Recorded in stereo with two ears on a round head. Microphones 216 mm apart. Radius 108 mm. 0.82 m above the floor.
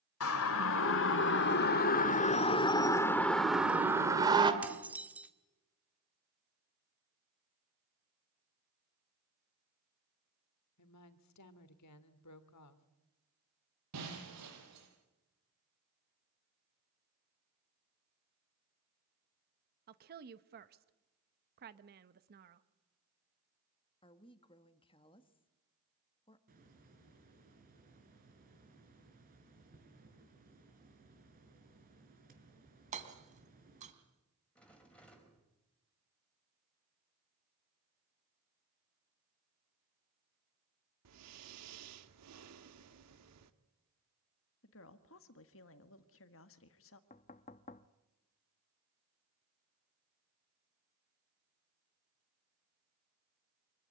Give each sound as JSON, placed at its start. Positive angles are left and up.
{"t": 0.2, "sound": "a siren", "side_deg": 65, "distance_m": 3.0}
{"t": 4.6, "sound": "dishes clattering", "side_deg": -5, "distance_m": 1.6}
{"t": 10.8, "sound": "a woman speaking", "side_deg": 80, "distance_m": 2.0}
{"t": 13.9, "sound": "breaking glass", "side_deg": -80, "distance_m": 7.0}
{"t": 19.9, "sound": "a woman speaking", "side_deg": -40, "distance_m": 0.9}
{"t": 24.0, "sound": "a woman speaking", "side_deg": 20, "distance_m": 1.4}
{"t": 26.5, "sound": "a hiss", "side_deg": -35, "distance_m": 4.5}
{"t": 32.9, "sound": "hammering", "side_deg": -30, "distance_m": 2.5}
{"t": 34.5, "sound": "a rattle", "side_deg": 5, "distance_m": 5.0}
{"t": 41.0, "sound": "breathing", "side_deg": -75, "distance_m": 1.5}
{"t": 44.6, "sound": "a woman speaking", "side_deg": 60, "distance_m": 1.6}
{"t": 47.1, "sound": "knocking", "side_deg": 30, "distance_m": 0.7}